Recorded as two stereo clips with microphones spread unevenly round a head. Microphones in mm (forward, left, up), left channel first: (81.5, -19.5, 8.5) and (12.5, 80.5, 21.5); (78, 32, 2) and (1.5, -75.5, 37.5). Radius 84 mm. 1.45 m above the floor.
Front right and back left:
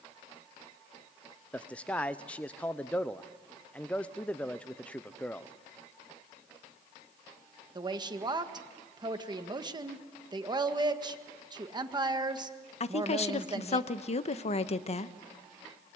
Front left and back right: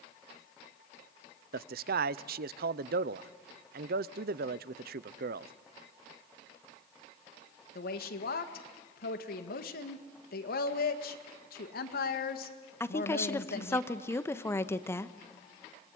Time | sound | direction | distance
1.5 | a man speaking | 135° right | 0.6 m
7.8 | a woman speaking | 70° left | 1.8 m
12.8 | a woman speaking | 20° right | 0.9 m